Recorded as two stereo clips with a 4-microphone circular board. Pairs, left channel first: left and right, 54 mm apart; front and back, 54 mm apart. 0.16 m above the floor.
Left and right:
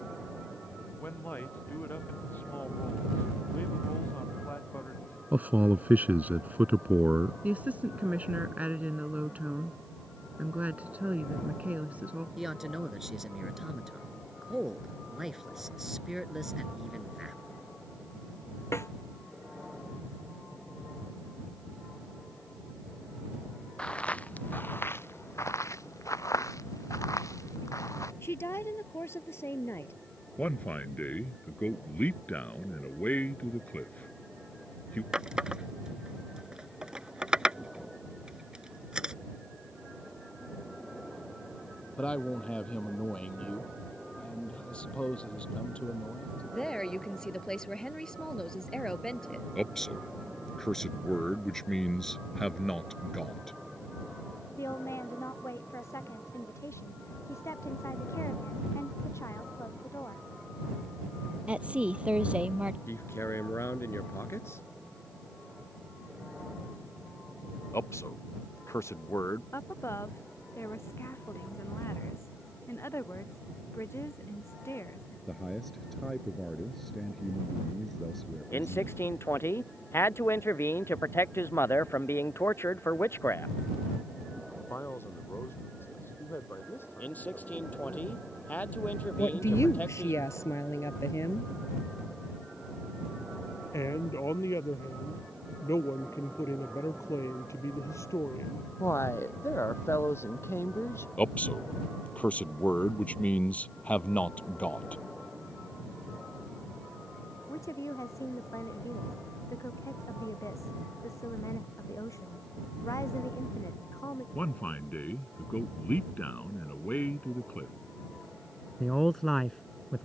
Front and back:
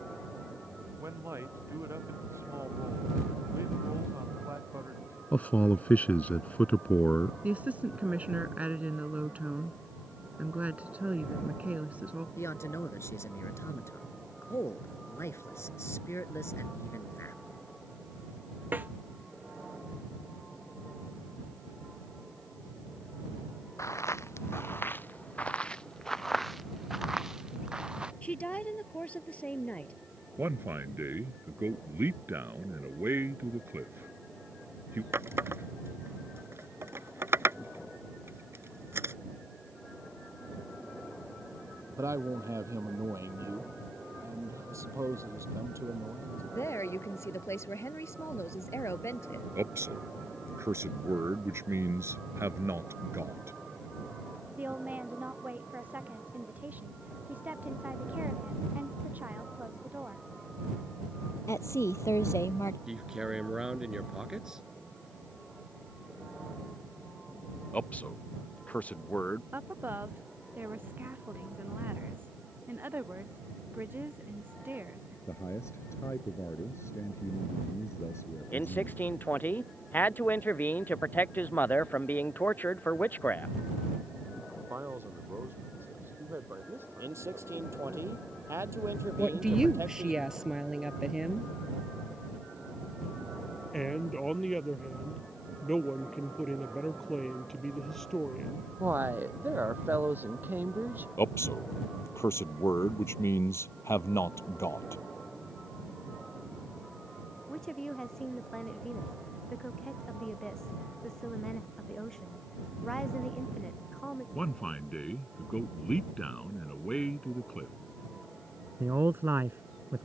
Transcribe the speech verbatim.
When light, do it up into small rolls. Lay the rolls on flat buttered... A fall of fishes at Futterpore. The assistant commissioner added in a low tone, I'm glad to tell you that Michaelis is all... He ought to know that she's a mere automaton. Cold, lifeless, spiritless, and even vapid. She died in the course of the same night. One fine day, the goat leaped down and away to the cliff. He... But I won't have him annoying you, and I suppose it has come to annoyance. There you can see the place where Henry Smallnose's arrow bent him. Upsal, a cursed word which means have not got. The old man did not wait for a second invitation. He stepped inside the caravan, and the child closed the door. At sea, Thursday marked... Do you carry him around in your pockets? Upso, cursed word. Up above, there were scaffoldings and ladders. In other words, bridges and stairs. The highest type of artist and human beings thus represented. In sixteen twenty, had to intervene to protect his mother from being tortured for witchcraft. Files on the Rose Princess, who had by this time... In sixteen twenty, had to intervene what do to you, protect she his... asked, smiling up at him. And, on the other hand, no one can put in a better claim to be the historian. Why, there are fellows in Cambridge. Upso, a cursed word which means have not got. Which of you has seen the planet Venus, the coquette of the abyss, the Philomenus of the ocean, rise in the infinite, calm... One fine day, the goat leaped down and away to the cliff. The old life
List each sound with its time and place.
1.0 s a man speaking: 145° left
5.3 s a man speaking: 45° right
7.4 s a woman speaking: 135° right
12.4 s a man speaking: 5° right
18.7 s a snare drum: 125° left
23.8 s footsteps: 20° left; by 28.1 s 105° left
28.2 s a woman speaking: 60° left
30.4 s a man speaking: 145° left
35.1 s a running tap: 160° right
42.0 s a man speaking: 160° left
46.5 s a woman speaking: 15° left
49.5 s a man speaking: 170° left
54.6 s a woman speaking: 120° left
61.5 s a woman speaking: 20° right
62.9 s a man speaking: 105° left
67.7 s a man speaking: 60° left
69.5 s a woman speaking: 130° left
75.3 s a man speaking: 5° left
78.5 s a man speaking: 55° left
84.7 s a man speaking: 135° left
87.0 s a man speaking: 150° left
89.2 s a woman speaking: 100° left
93.7 s a man speaking: 80° left
98.8 s a woman speaking: 130° left
101.2 s a man speaking: 30° left
107.5 s a woman speaking: 80° left
114.3 s a man speaking: 65° left
118.8 s a man speaking: 170° left